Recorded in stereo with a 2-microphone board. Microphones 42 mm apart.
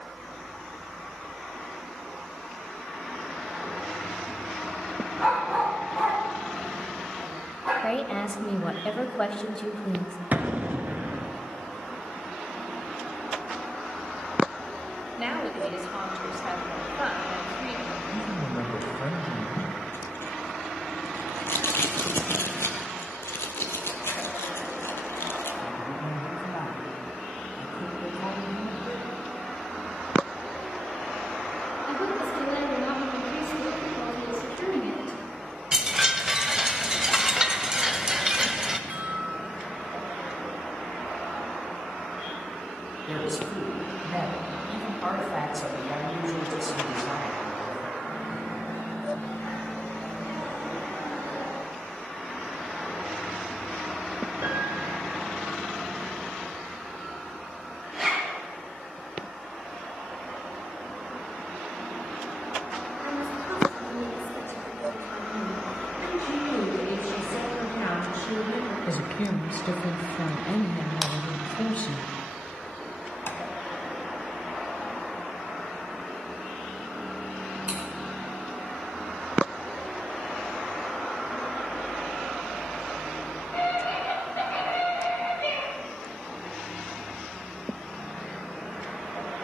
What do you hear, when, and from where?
5.2 s a dog barking: 5° left (ahead or behind), 7 m
7.8 s a woman speaking: 20° left (ahead or behind), 1.2 m
10.3 s an explosion: 40° right (ahead or behind), 1.2 m
15.2 s a woman speaking: 15° right (ahead or behind), 1.6 m
18.1 s a man speaking: 35° left (ahead or behind), 1.3 m
19.6 s tape being pulled: 65° left (ahead or behind), 1.3 m
25.6 s a man speaking: 50° left (ahead or behind), 1.5 m
31.9 s a woman speaking: 50° left (ahead or behind), 4 m
35.7 s a chime: 15° right (ahead or behind), 1.0 m
38.9 s a chime: 30° right (ahead or behind), 1.4 m
43.1 s a man speaking: 5° right (ahead or behind), 3 m
48.0 s a microwave: 70° left (ahead or behind), 5.5 m
54.4 s a piano: 65° right (ahead or behind), 2.0 m
57.9 s a zipper: 5° right (ahead or behind), 3.5 m
63.0 s a woman speaking: 75° right (ahead or behind), 4 m
66.2 s a woman speaking: 75° left (ahead or behind), 4.5 m
68.9 s a woman speaking: 35° left (ahead or behind), 1.1 m
71.0 s a clap: centre (ahead or behind), 1.7 m
73.3 s tapping: 60° left (ahead or behind), 1.1 m
77.7 s scissors: 30° right (ahead or behind), 3 m
83.5 s a scream: 55° left (ahead or behind), 7 m